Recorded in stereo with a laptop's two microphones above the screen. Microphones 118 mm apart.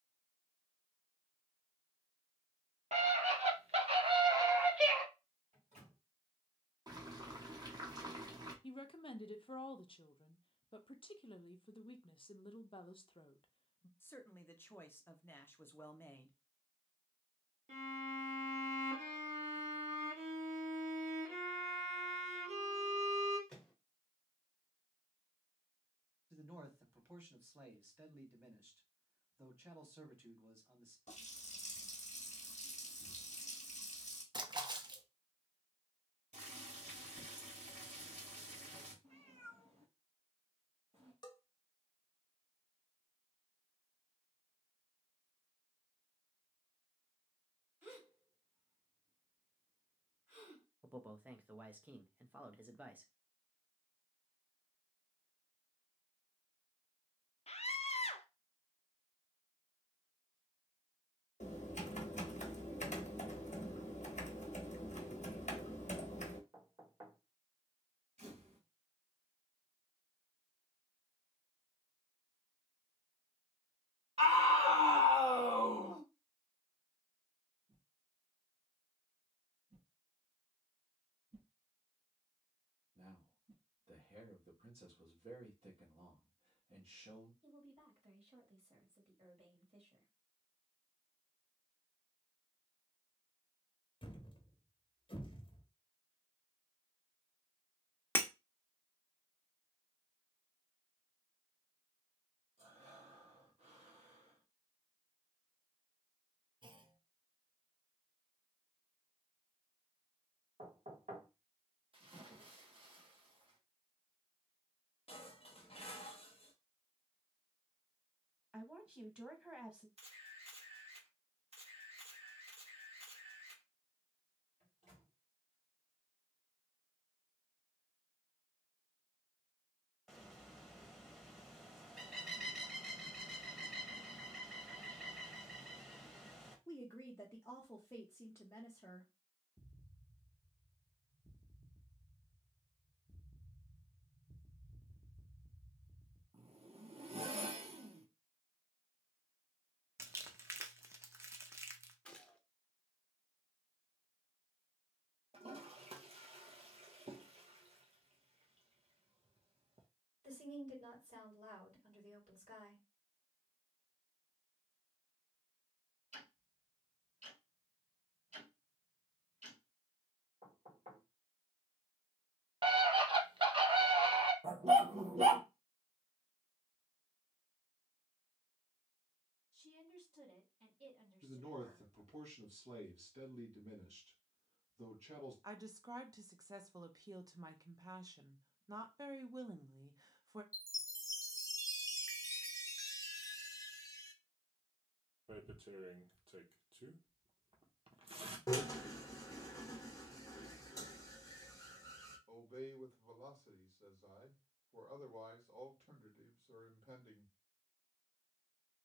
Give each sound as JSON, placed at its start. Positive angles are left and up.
{"t": 2.9, "sound": "a scream", "side_deg": -70, "distance_m": 1.5}
{"t": 5.5, "sound": "a microwave", "side_deg": -80, "distance_m": 2.0}
{"t": 6.9, "sound": "boiling", "side_deg": -35, "distance_m": 1.0}
{"t": 8.6, "sound": "a woman speaking", "side_deg": 50, "distance_m": 0.6}
{"t": 14.0, "sound": "a man speaking", "side_deg": 20, "distance_m": 0.7}
{"t": 17.7, "sound": "a violin", "side_deg": -70, "distance_m": 1.5}
{"t": 23.5, "sound": "a microwave", "side_deg": 5, "distance_m": 0.8}
{"t": 26.3, "sound": "a man speaking", "side_deg": -20, "distance_m": 1.5}
{"t": 31.1, "sound": "a running tap", "side_deg": 80, "distance_m": 1.0}
{"t": 34.3, "sound": "a splash", "side_deg": -35, "distance_m": 0.7}
{"t": 36.3, "sound": "boiling", "side_deg": -80, "distance_m": 2.0}
{"t": 39.0, "sound": "a cat meowing", "side_deg": -60, "distance_m": 1.9}
{"t": 41.2, "sound": "a bell", "side_deg": 35, "distance_m": 0.7}
{"t": 47.8, "sound": "a gasp", "side_deg": -20, "distance_m": 1.4}
{"t": 50.8, "sound": "a man speaking", "side_deg": -15, "distance_m": 0.6}
{"t": 57.5, "sound": "a scream", "side_deg": 60, "distance_m": 0.6}
{"t": 61.4, "sound": "typing on a keyboard", "side_deg": 85, "distance_m": 0.9}
{"t": 66.5, "sound": "knocking", "side_deg": -30, "distance_m": 1.5}
{"t": 68.2, "sound": "a camera shutter", "side_deg": -70, "distance_m": 2.0}
{"t": 74.2, "sound": "a scream", "side_deg": -60, "distance_m": 1.8}
{"t": 77.7, "sound": "a whoosh", "side_deg": -60, "distance_m": 2.0}
{"t": 83.0, "sound": "a man speaking", "side_deg": -60, "distance_m": 1.6}
{"t": 87.4, "sound": "a woman speaking", "side_deg": -60, "distance_m": 2.0}
{"t": 94.0, "sound": "a thud", "side_deg": 45, "distance_m": 0.8}
{"t": 98.2, "sound": "breaking glass", "side_deg": 15, "distance_m": 0.6}
{"t": 102.6, "sound": "breathing", "side_deg": -70, "distance_m": 1.7}
{"t": 106.6, "sound": "a clunk", "side_deg": -40, "distance_m": 0.6}
{"t": 110.6, "sound": "knocking", "side_deg": -80, "distance_m": 2.5}
{"t": 111.9, "sound": "a splash", "side_deg": -45, "distance_m": 1.1}
{"t": 115.1, "sound": "dishes clattering", "side_deg": 50, "distance_m": 0.7}
{"t": 118.5, "sound": "a woman speaking", "side_deg": -5, "distance_m": 1.3}
{"t": 120.0, "sound": "a camera shutter", "side_deg": -60, "distance_m": 1.6}
{"t": 124.6, "sound": "a microwave", "side_deg": -90, "distance_m": 2.0}
{"t": 130.1, "sound": "a bird", "side_deg": 0, "distance_m": 1.1}
{"t": 136.7, "sound": "a woman speaking", "side_deg": 25, "distance_m": 0.6}
{"t": 139.6, "sound": "an explosion", "side_deg": 5, "distance_m": 0.6}
{"t": 146.3, "sound": "a zipper", "side_deg": -55, "distance_m": 0.7}
{"t": 150.0, "sound": "crumpling", "side_deg": -25, "distance_m": 0.5}
{"t": 152.1, "sound": "a gunshot", "side_deg": 10, "distance_m": 0.7}
{"t": 155.3, "sound": "a toilet flushing", "side_deg": -55, "distance_m": 0.8}
{"t": 160.2, "sound": "a woman speaking", "side_deg": -85, "distance_m": 2.0}
{"t": 166.1, "sound": "ticking", "side_deg": -85, "distance_m": 2.5}
{"t": 170.4, "sound": "knocking", "side_deg": -80, "distance_m": 2.5}
{"t": 172.6, "sound": "a scream", "side_deg": -45, "distance_m": 0.9}
{"t": 174.4, "sound": "a dog barking", "side_deg": -65, "distance_m": 1.0}
{"t": 179.5, "sound": "a woman speaking", "side_deg": -70, "distance_m": 2.0}
{"t": 181.2, "sound": "a man speaking", "side_deg": -70, "distance_m": 1.7}
{"t": 185.4, "sound": "a woman speaking", "side_deg": -30, "distance_m": 0.7}
{"t": 190.5, "sound": "a chime", "side_deg": 30, "distance_m": 0.6}
{"t": 195.3, "sound": "tearing paper", "side_deg": -50, "distance_m": 0.8}
{"t": 198.5, "sound": "a drill", "side_deg": 25, "distance_m": 0.6}
{"t": 202.3, "sound": "a man speaking", "side_deg": -70, "distance_m": 2.0}